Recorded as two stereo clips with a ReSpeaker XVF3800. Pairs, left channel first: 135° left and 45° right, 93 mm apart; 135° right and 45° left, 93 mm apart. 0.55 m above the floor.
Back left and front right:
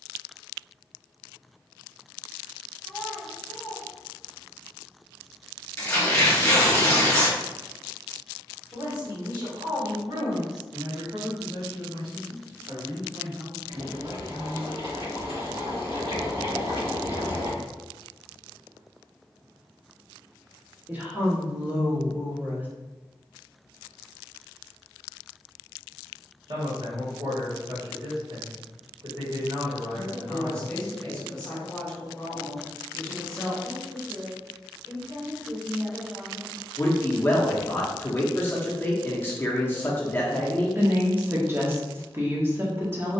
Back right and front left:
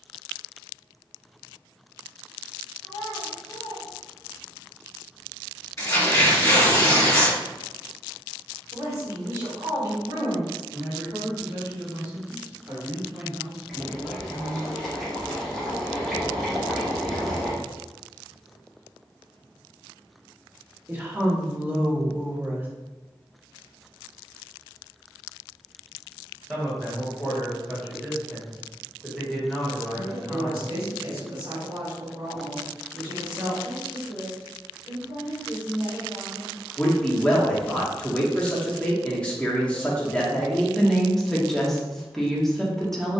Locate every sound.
2.8 s a child speaking: 150° right, 1.2 m
5.8 s tearing paper: 175° right, 1.6 m
8.7 s a woman speaking: 5° right, 1.4 m
10.7 s a man speaking: 10° right, 1.9 m
13.7 s boiling: 50° right, 1.8 m
20.9 s a woman speaking: 5° left, 0.8 m
26.5 s a man speaking: 50° right, 1.7 m
29.9 s a woman speaking: 75° left, 1.2 m
33.6 s a woman speaking: 15° right, 1.8 m
36.8 s a man speaking: 160° left, 0.6 m
40.8 s a woman speaking: 55° right, 0.7 m